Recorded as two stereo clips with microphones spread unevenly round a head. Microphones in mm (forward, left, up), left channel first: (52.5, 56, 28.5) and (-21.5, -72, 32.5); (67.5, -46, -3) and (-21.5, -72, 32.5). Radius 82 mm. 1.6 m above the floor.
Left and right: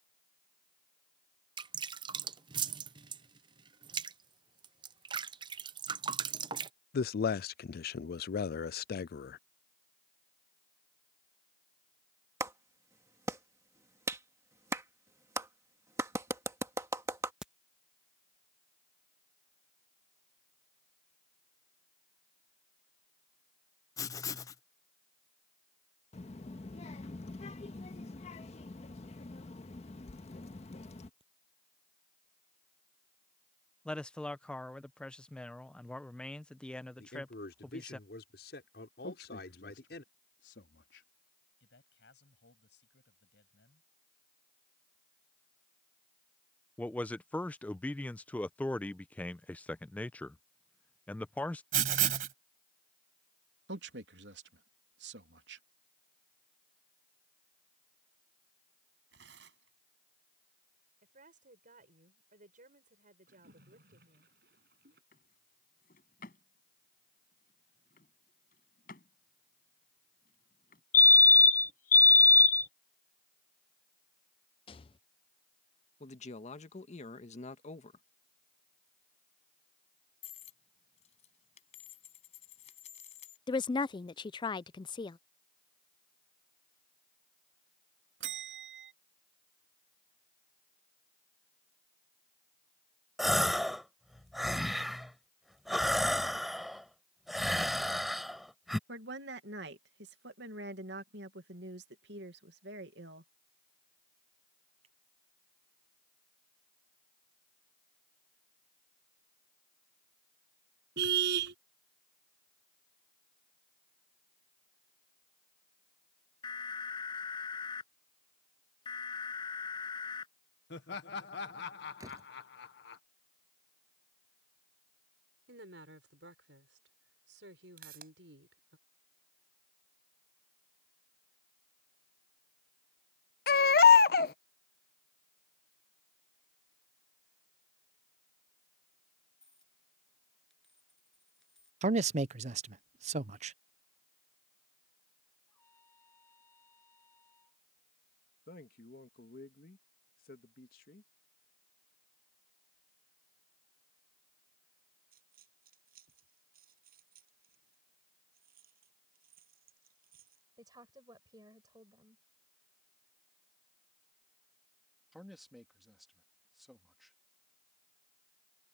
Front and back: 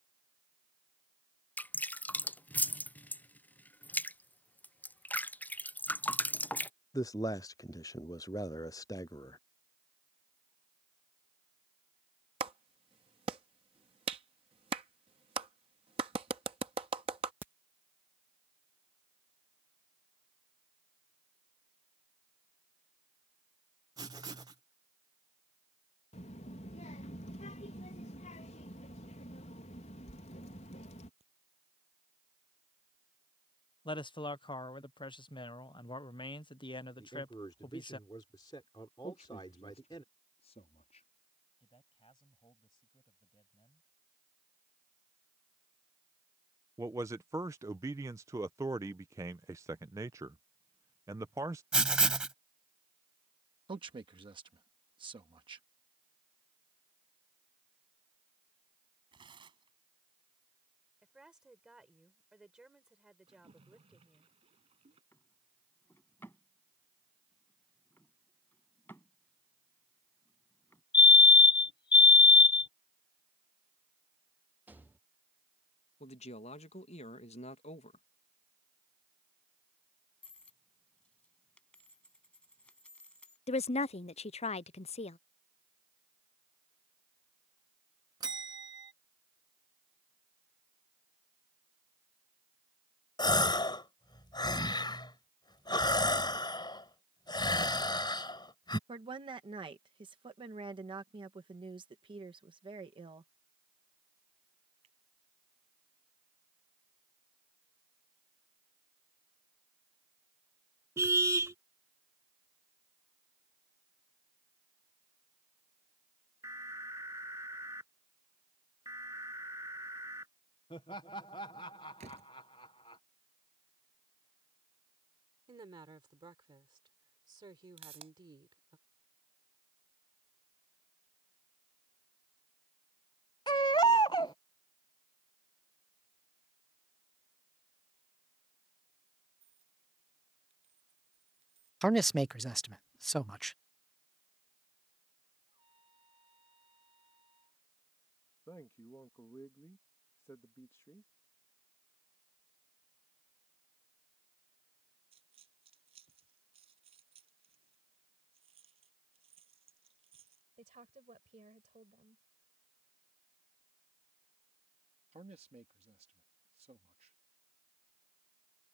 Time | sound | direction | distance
1.6 | dripping | 70° right | ?
6.9 | a man speaking | 65° left | ?
12.4 | a clap | 170° left | ?
17.4 | a crack | 160° left | ?
24.0 | writing | 130° left | ?
26.1 | a child speaking | 15° left | ?
31.2 | a crack | straight behind | ?
33.9 | a man speaking | 25° right | ?
37.0 | a man speaking | 85° left | ?
39.0 | a man speaking | 65° left | ?
41.6 | a man speaking | 80° left | ?
46.8 | a man speaking | 140° left | ?
51.7 | writing | 105° right | ?
53.7 | a man speaking | 130° right | ?
59.1 | tearing paper | 135° right | ?
61.0 | a woman speaking | 85° right | ?
63.3 | a splash | 150° right | ?
65.1 | a drawer | 100° left | ?
70.9 | a fire alarm | 40° left | ?
74.7 | a rattle | 120° left | ?
76.0 | a man speaking | 15° left | ?
80.2 | a dropped coin | 110° left | ?
83.5 | a woman speaking | straight ahead | ?
88.2 | a bell | 120° right | ?
93.2 | a gasp | 30° right | ?
98.9 | a woman speaking | 130° right | ?
104.8 | a finger snap | 175° right | ?
111.0 | a car horn | 110° right | ?
116.4 | an alarm | 125° left | ?
120.7 | laughter | 70° left | ?
122.0 | a door slam | 170° left | ?
125.5 | a woman speaking | 130° right | ?
127.8 | a pop | 155° right | ?
133.5 | a baby crying | 90° left | ?
139.4 | a dropped coin | 150° left | ?
141.8 | a man speaking | 85° right | ?
145.5 | a trumpet | 135° left | ?
148.5 | a man speaking | 95° left | ?
155.1 | a dropped coin | 155° right | ?
160.6 | a woman speaking | 170° left | ?
165.1 | a man speaking | 150° left | ?